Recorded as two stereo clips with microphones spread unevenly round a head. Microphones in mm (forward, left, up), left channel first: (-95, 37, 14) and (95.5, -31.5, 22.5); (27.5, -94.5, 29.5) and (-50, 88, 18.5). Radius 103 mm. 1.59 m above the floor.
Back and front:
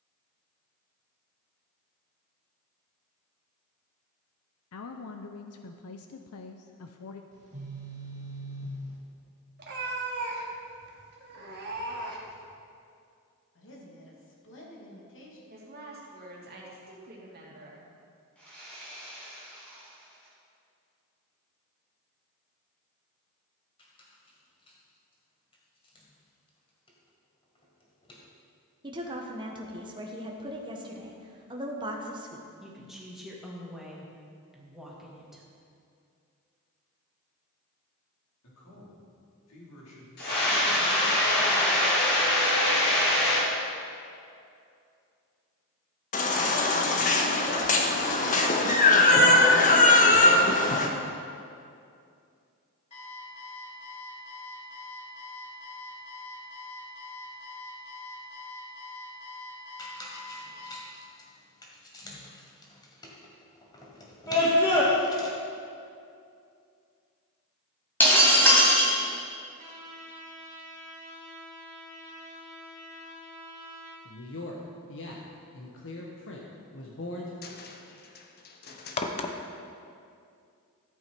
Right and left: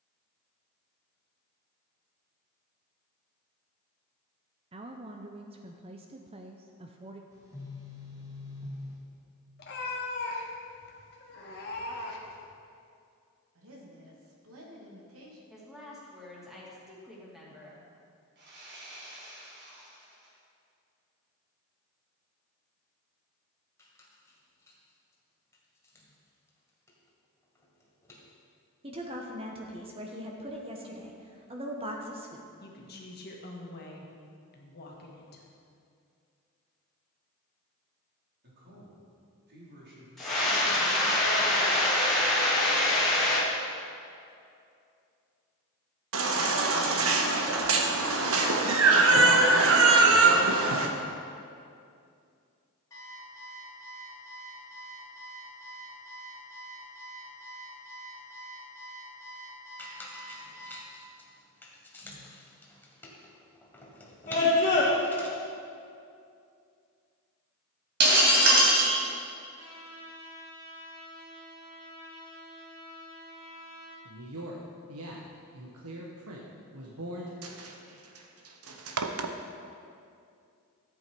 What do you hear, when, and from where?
4.7 s a woman speaking: 175° left, 0.6 m
7.3 s a phone buzzing: 35° left, 2.5 m
9.6 s a cat meowing: 45° right, 1.4 m
13.6 s a woman speaking: 130° left, 2.5 m
15.5 s a woman speaking: 25° left, 2.5 m
18.4 s sawing: 75° left, 4 m
23.8 s a squeak: 135° right, 2 m
28.8 s a woman speaking: 50° left, 1.2 m
32.6 s a woman speaking: 110° right, 2.0 m
38.4 s a man speaking: 150° left, 4.5 m
40.2 s a scream: 155° right, 2.5 m
46.1 s a baby crying: 110° left, 1.1 m
52.9 s an alarm clock: 140° right, 3.5 m
59.8 s a squeak: 135° right, 1.6 m
64.3 s a scream: 120° right, 1.6 m
68.0 s breaking glass: 80° left, 2.5 m
69.6 s a trumpet: 50° left, 3.5 m
74.0 s a man speaking: 130° left, 1.2 m
77.4 s a cupboard door: 115° left, 1.1 m
79.0 s a crack: 95° left, 0.7 m